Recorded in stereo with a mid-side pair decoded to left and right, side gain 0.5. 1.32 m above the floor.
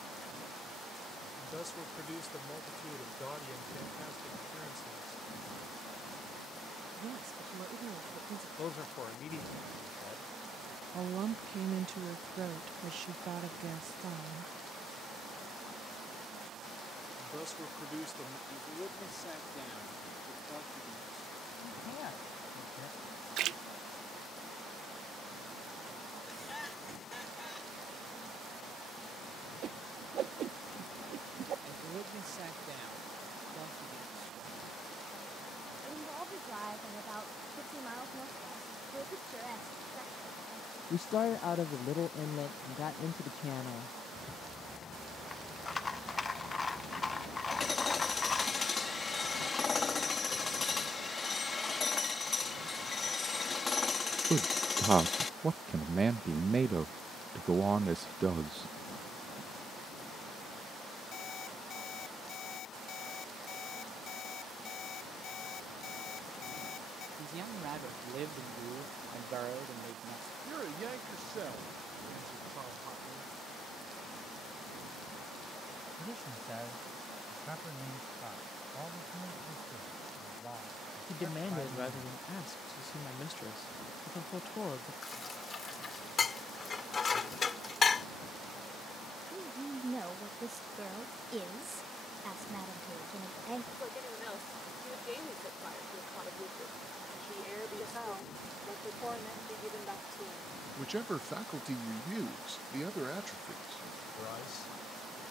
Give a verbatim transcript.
Thus were produced a multitude of gaudy and fantastic appearances. Yes, but you are ignorant of the principle. Those are for immediately, he said. A lump came into her throat as she thought of Gaston. Thus were produced a... If the witness sat down, the doctor you can. Okay. If the witness sat down, the doctor It involved a drive of about fifty miles northwest to a picturesque section. We started out of a little inlet and got into the channel. Good God, what can a man be made of to go on as he does? These young rabbits lived and grew and burrowed and made nests. You're a Yank yourself, answered Tom hotly. Tradition says the trapper named Scott always knows his good and law. He demanded rather than asked to see my mistress, with a full tour of the... Do you know what this girl is? Asked Madame Page in a bank. Like anyone else, she would daily set fire to a pot of liquid. She ere be a foul, let the coronet be given back to him. Whichever faculty you use, the other atrophies. Bryce.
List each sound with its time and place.
1.4 s a man speaking: 10° left
7.0 s a woman speaking: 60° right
8.6 s a man speaking: 55° left
10.9 s a woman speaking: 55° right
17.2 s a man speaking: straight ahead
18.5 s a man speaking: 20° left
21.6 s a man speaking: 70° left
23.4 s a splash: 65° right
26.3 s laughter: 15° left
29.6 s a whoosh: 60° right
31.6 s a man speaking: 55° right
35.8 s a woman speaking: 15° right
40.9 s a woman speaking: 55° left
44.2 s a rattle: 30° left
47.5 s hammering: 30° left
54.3 s a man speaking: 25° right
61.1 s an alarm clock: 60° left
67.2 s a man speaking: 60° right
70.4 s a man speaking: 50° right
76.0 s a man speaking: 5° right
81.1 s a woman speaking: 30° left
85.0 s dishes clattering: 35° left
89.3 s a woman speaking: 15° right
93.7 s a woman speaking: 20° left
97.1 s a woman speaking: 5° left
100.8 s a man speaking: 10° right
104.2 s a man speaking: 65° left